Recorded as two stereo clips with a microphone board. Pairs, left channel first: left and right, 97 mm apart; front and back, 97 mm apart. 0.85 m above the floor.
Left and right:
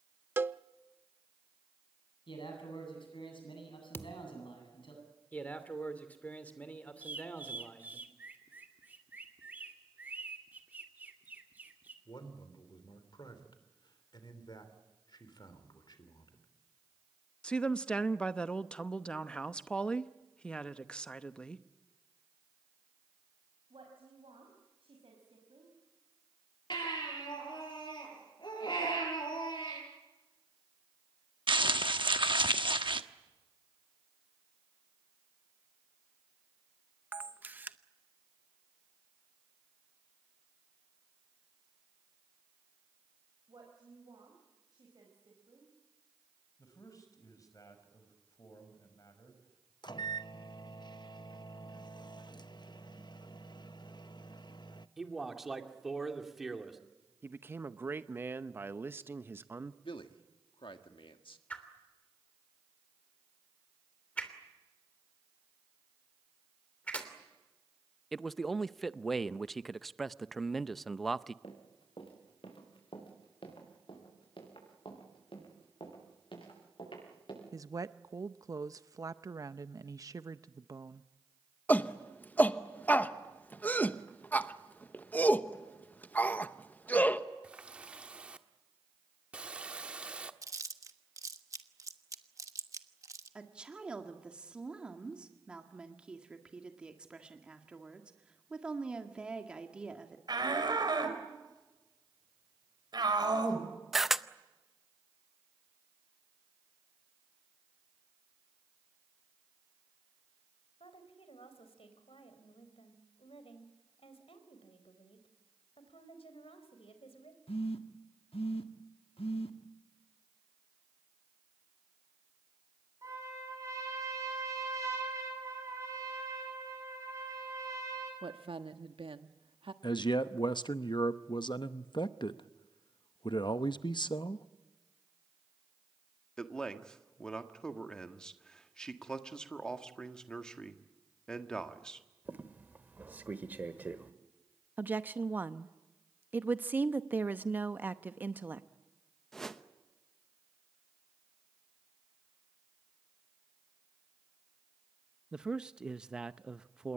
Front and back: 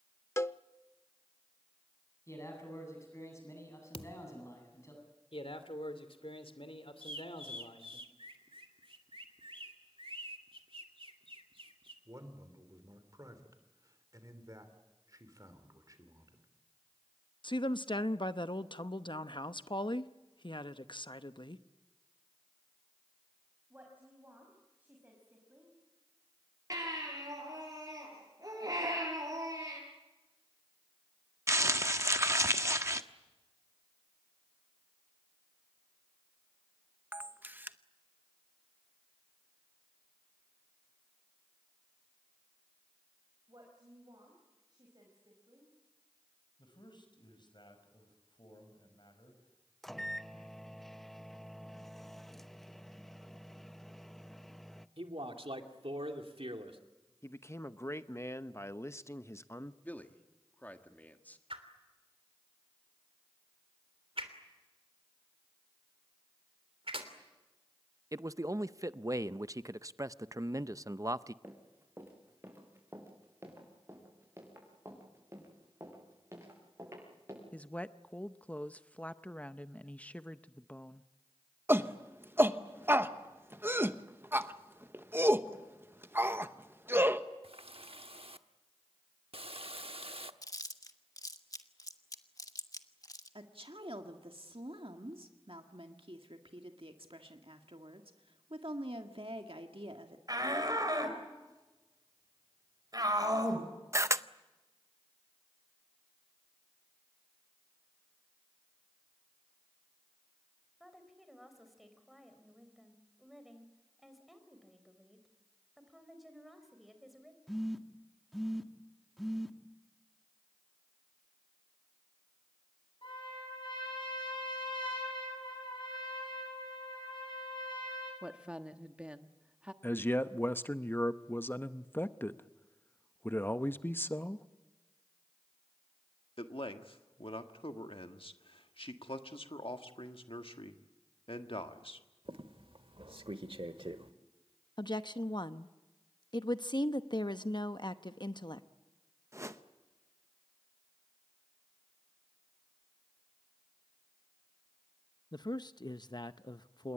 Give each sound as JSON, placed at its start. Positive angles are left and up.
{"t": 0.4, "sound": "a cowbell", "azimuth_deg": -40, "distance_m": 0.5}
{"t": 2.3, "sound": "a man speaking", "azimuth_deg": 60, "distance_m": 9.0}
{"t": 3.9, "sound": "a thud", "azimuth_deg": 20, "distance_m": 1.1}
{"t": 5.3, "sound": "a man speaking", "azimuth_deg": 15, "distance_m": 2.5}
{"t": 7.0, "sound": "a bird", "azimuth_deg": -160, "distance_m": 2.5}
{"t": 12.1, "sound": "a man speaking", "azimuth_deg": 130, "distance_m": 3.0}
{"t": 17.4, "sound": "a woman speaking", "azimuth_deg": 10, "distance_m": 0.8}
{"t": 23.7, "sound": "a woman speaking", "azimuth_deg": -110, "distance_m": 4.5}
{"t": 26.7, "sound": "a baby crying", "azimuth_deg": 125, "distance_m": 9.5}
{"t": 31.5, "sound": "crumpling", "azimuth_deg": -120, "distance_m": 1.0}
{"t": 37.1, "sound": "a camera shutter", "azimuth_deg": -135, "distance_m": 0.7}
{"t": 43.5, "sound": "a woman speaking", "azimuth_deg": -135, "distance_m": 5.0}
{"t": 46.6, "sound": "a man speaking", "azimuth_deg": 35, "distance_m": 5.0}
{"t": 49.8, "sound": "a microwave", "azimuth_deg": 85, "distance_m": 0.6}
{"t": 55.0, "sound": "a man speaking", "azimuth_deg": 180, "distance_m": 2.5}
{"t": 57.2, "sound": "a man speaking", "azimuth_deg": -40, "distance_m": 0.8}
{"t": 59.8, "sound": "a man speaking", "azimuth_deg": 70, "distance_m": 1.8}
{"t": 61.5, "sound": "a whoosh", "azimuth_deg": 165, "distance_m": 3.0}
{"t": 68.1, "sound": "a man speaking", "azimuth_deg": 175, "distance_m": 0.5}
{"t": 71.4, "sound": "running footsteps", "azimuth_deg": 115, "distance_m": 5.0}
{"t": 77.5, "sound": "a woman speaking", "azimuth_deg": -65, "distance_m": 0.6}
{"t": 81.7, "sound": "a shout", "azimuth_deg": 145, "distance_m": 0.9}
{"t": 87.4, "sound": "a running tap", "azimuth_deg": -170, "distance_m": 1.0}
{"t": 90.4, "sound": "chewing", "azimuth_deg": -45, "distance_m": 1.3}
{"t": 93.3, "sound": "a woman speaking", "azimuth_deg": -170, "distance_m": 1.8}
{"t": 100.3, "sound": "a shout", "azimuth_deg": -135, "distance_m": 4.5}
{"t": 103.9, "sound": "a camera shutter", "azimuth_deg": -175, "distance_m": 0.6}
{"t": 110.8, "sound": "a woman speaking", "azimuth_deg": 90, "distance_m": 3.5}
{"t": 117.5, "sound": "a phone buzzing", "azimuth_deg": 90, "distance_m": 1.3}
{"t": 123.0, "sound": "a trumpet", "azimuth_deg": -35, "distance_m": 8.0}
{"t": 128.2, "sound": "a woman speaking", "azimuth_deg": -100, "distance_m": 1.3}
{"t": 129.8, "sound": "a man speaking", "azimuth_deg": 65, "distance_m": 0.7}
{"t": 136.4, "sound": "a man speaking", "azimuth_deg": 5, "distance_m": 1.6}
{"t": 142.2, "sound": "a squeak", "azimuth_deg": -160, "distance_m": 1.2}
{"t": 144.8, "sound": "a woman speaking", "azimuth_deg": -25, "distance_m": 0.9}
{"t": 149.3, "sound": "a whoosh", "azimuth_deg": 170, "distance_m": 0.9}
{"t": 155.3, "sound": "a man speaking", "azimuth_deg": -15, "distance_m": 0.5}